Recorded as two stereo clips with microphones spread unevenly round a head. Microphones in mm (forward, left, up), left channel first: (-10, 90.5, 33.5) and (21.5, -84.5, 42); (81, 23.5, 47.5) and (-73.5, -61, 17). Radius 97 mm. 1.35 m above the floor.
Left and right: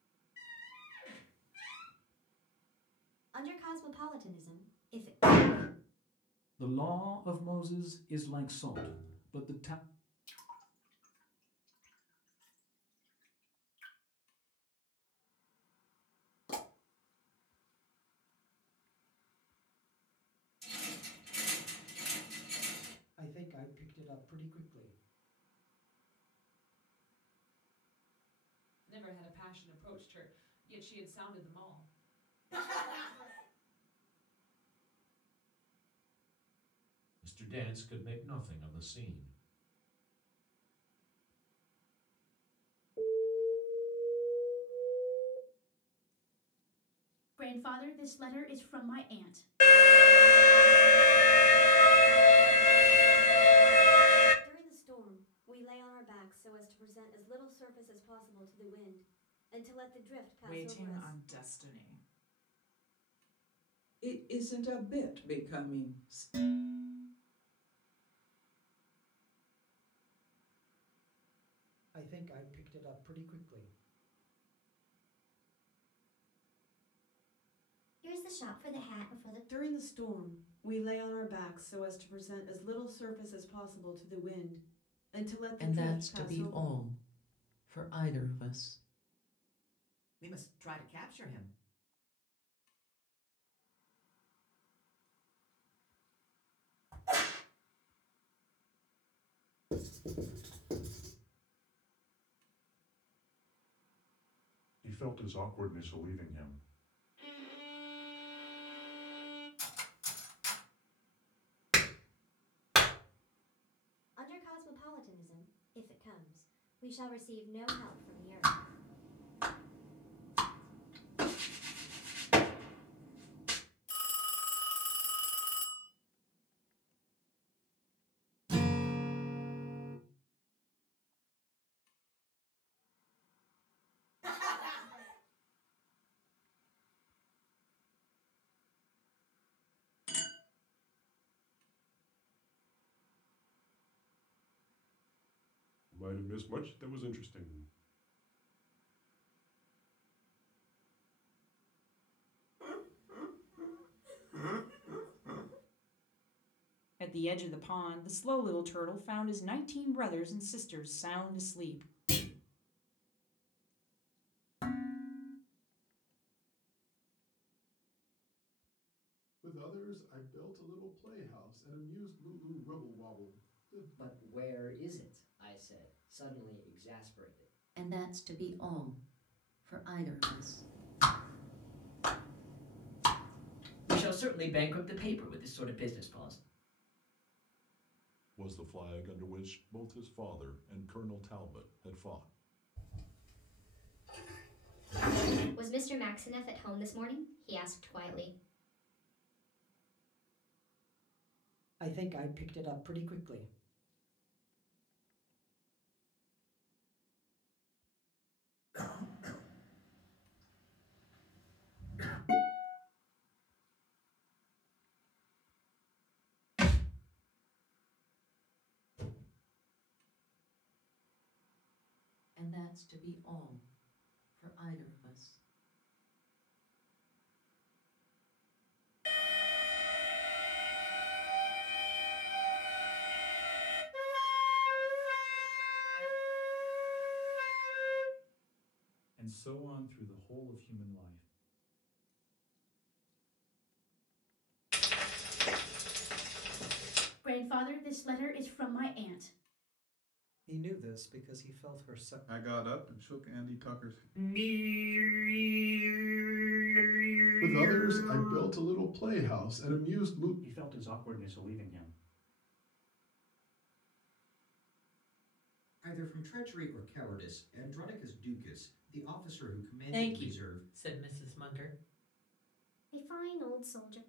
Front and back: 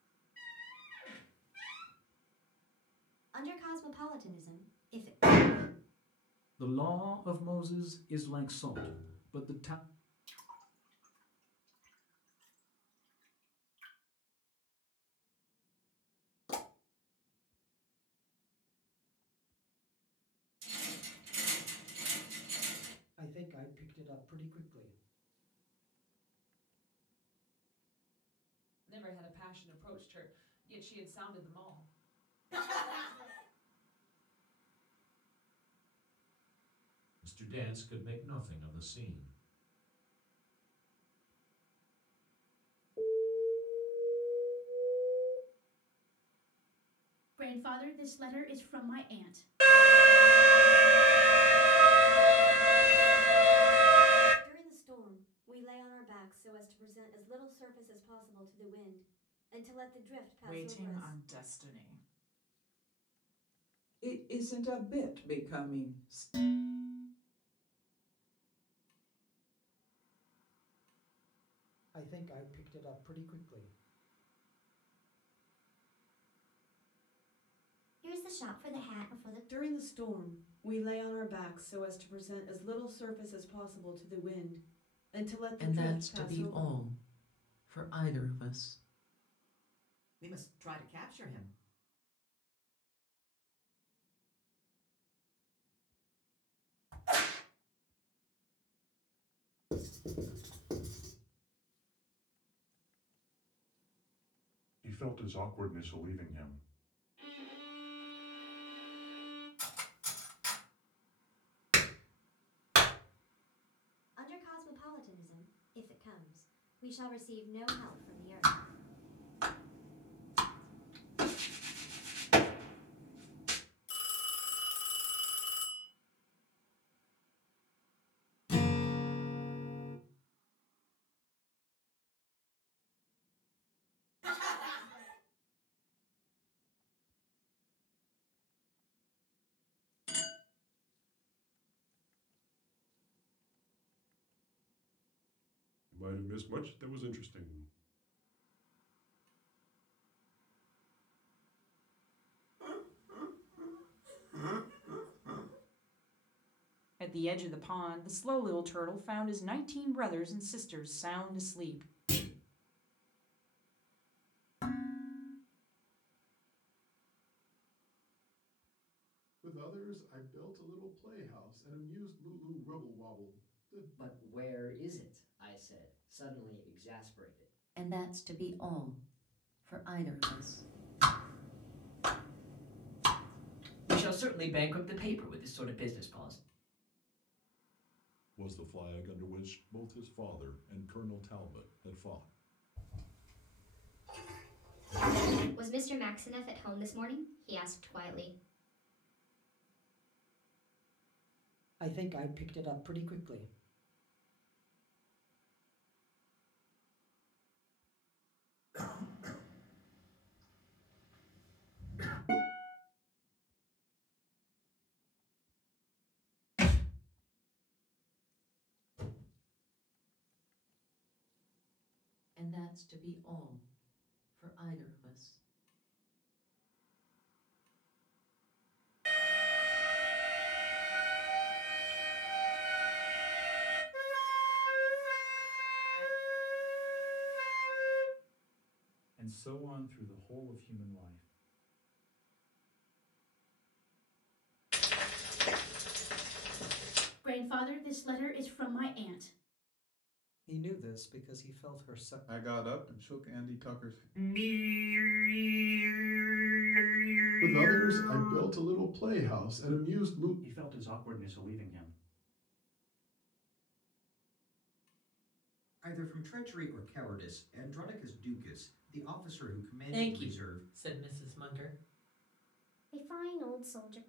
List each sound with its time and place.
0.4 s a squeak: 90° left, 1.5 m
3.3 s a woman speaking: 145° right, 0.7 m
5.2 s hammering: 160° left, 1.3 m
6.6 s a man speaking: 50° left, 0.8 m
8.8 s a piano: 135° left, 2 m
10.3 s a splash: 145° left, 1.2 m
16.5 s a pop: 55° left, 1.0 m
20.6 s a rattle: 170° right, 0.9 m
23.2 s a man speaking: 155° left, 1.1 m
28.9 s a woman speaking: 125° left, 1.8 m
32.5 s laughter: 150° left, 1.0 m
37.2 s a man speaking: 160° right, 1.3 m
43.0 s an alarm: 150° left, 1.0 m
47.4 s a woman speaking: 175° left, 0.9 m
49.6 s an alarm: 150° left, 1.0 m
54.4 s a woman speaking: 160° left, 1.1 m
60.4 s a woman speaking: 135° left, 1.0 m
64.0 s a woman speaking: 100° left, 1.3 m
66.3 s dishes clattering: 15° right, 0.5 m
71.9 s a man speaking: 40° right, 0.6 m
78.0 s a woman speaking: 150° left, 1.5 m
79.5 s a woman speaking: 90° left, 1.5 m
85.6 s a woman speaking: 55° left, 0.6 m
90.2 s a man speaking: 150° left, 1.1 m
96.9 s a crack: 155° right, 0.6 m
99.7 s writing: 80° right, 0.6 m
104.8 s a man speaking: 110° left, 1.3 m
107.2 s a violin: 140° left, 2.0 m
109.6 s cutlery clinking: 110° left, 1.5 m
111.7 s a clap: 170° right, 0.9 m
114.2 s a woman speaking: 40° left, 0.5 m
117.7 s a clap: 160° right, 1.0 m
123.9 s a phone ringing: 55° left, 0.7 m
128.5 s a guitar: 20° right, 0.7 m
134.2 s laughter: 155° right, 0.9 m
140.1 s a clink: 85° left, 1.3 m
145.9 s a man speaking: 175° right, 0.5 m
152.6 s laughter: 160° right, 0.8 m
157.0 s a woman speaking: 135° left, 0.5 m
162.1 s a clunk: 120° left, 2 m
164.6 s dishes clattering: 45° left, 0.5 m
169.4 s a man speaking: 150° left, 1.1 m
174.0 s a man speaking: 75° left, 1.2 m
177.8 s a woman speaking: 80° right, 0.7 m
180.2 s a clap: 150° left, 1.1 m
183.9 s a man speaking: 135° left, 1.9 m
188.4 s a man speaking: 10° left, 0.5 m
192.8 s a toilet flushing: 130° left, 2.0 m
195.6 s a woman speaking: 160° left, 1.2 m
201.8 s a man speaking: 125° right, 0.6 m
208.7 s a cough: 135° left, 1.8 m
212.3 s a guitar: 130° left, 0.9 m
216.6 s a thud: straight ahead, 0.8 m
219.0 s a whoosh: 135° left, 1.7 m
222.4 s a woman speaking: 125° left, 1.5 m
229.1 s an alarm: 125° left, 1.4 m
233.9 s a flute: 5° right, 0.8 m
239.2 s a man speaking: 110° left, 1.4 m
244.7 s frying: 65° left, 1.4 m
247.2 s a woman speaking: 95° left, 1.3 m
250.5 s a man speaking: 30° right, 0.5 m
252.3 s a man speaking: 85° right, 0.5 m
254.2 s singing: 120° left, 2.0 m
257.4 s a man speaking: 155° left, 1.1 m
260.4 s a man speaking: 165° right, 0.8 m
265.8 s a man speaking: 125° left, 1.8 m
269.9 s a woman speaking: 150° left, 1.1 m
272.9 s a woman speaking: 120° left, 0.8 m